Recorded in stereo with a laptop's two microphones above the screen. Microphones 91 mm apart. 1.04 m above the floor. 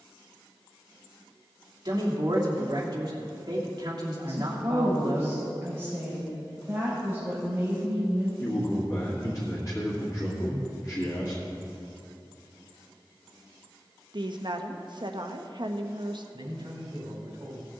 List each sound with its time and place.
1.9 s a man speaking: 50° right (ahead or behind), 2.5 m
4.3 s a woman speaking: 10° right (ahead or behind), 4.5 m
8.4 s a man speaking: 35° left (ahead or behind), 1.8 m
14.1 s a woman speaking: 55° right (ahead or behind), 1.0 m
16.3 s a man speaking: 65° right (ahead or behind), 3.5 m